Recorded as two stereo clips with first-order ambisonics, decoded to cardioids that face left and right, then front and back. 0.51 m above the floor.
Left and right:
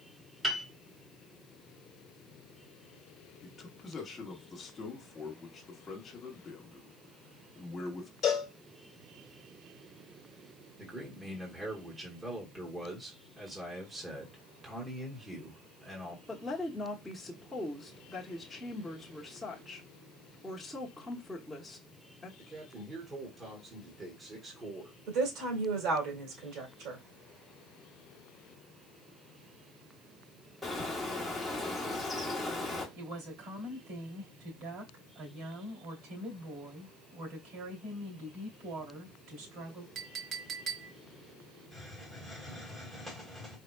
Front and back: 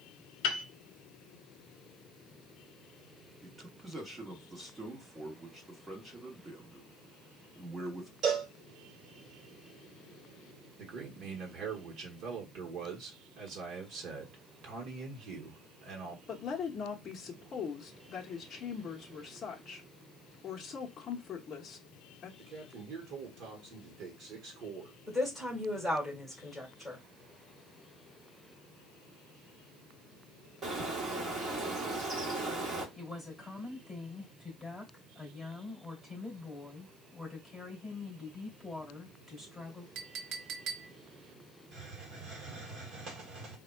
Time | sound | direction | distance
0.4 | a piano | straight ahead | 0.7 m
3.4 | a man speaking | 140° left | 0.9 m
8.2 | a cowbell | 135° left | 1.2 m
10.8 | a man speaking | 160° right | 1.1 m
16.3 | a woman speaking | 10° left | 0.8 m
22.4 | a man speaking | 150° right | 1.2 m
25.1 | a woman speaking | 90° right | 1.9 m
30.6 | a bird | 175° left | 1.4 m
33.0 | a woman speaking | 90° right | 2.5 m
40.0 | a clink | 150° right | 0.6 m
41.7 | a hiss | 160° right | 1.3 m